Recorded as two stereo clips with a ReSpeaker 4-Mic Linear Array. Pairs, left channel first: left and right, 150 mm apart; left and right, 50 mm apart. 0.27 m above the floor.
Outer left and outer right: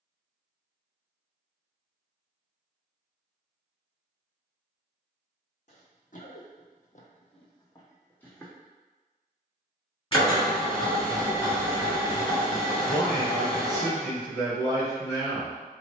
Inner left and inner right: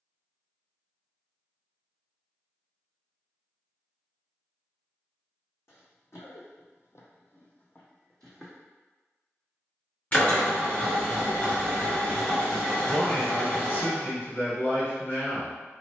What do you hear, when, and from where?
5.7 s running footsteps: 55° left (ahead or behind), 1.0 m; by 8.5 s 5° left (ahead or behind), 1.0 m
10.1 s a drill: 35° left (ahead or behind), 1.7 m
12.9 s a man speaking: 50° left (ahead or behind), 1.5 m